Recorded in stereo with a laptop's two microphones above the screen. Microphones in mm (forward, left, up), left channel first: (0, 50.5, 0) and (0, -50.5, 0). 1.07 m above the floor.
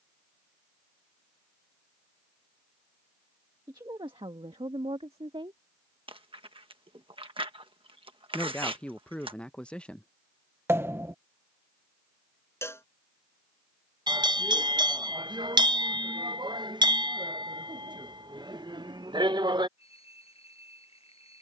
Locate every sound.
3.7 s a woman speaking: 40° right (ahead or behind); by 5.6 s 80° right
6.1 s chewing: 65° right (ahead or behind)
8.3 s a man speaking: 10° left (ahead or behind)
10.7 s a pop: 25° right (ahead or behind)
12.6 s a cowbell: 25° left (ahead or behind)
14.1 s a bell: 50° right (ahead or behind)
19.8 s a phone ringing: 85° left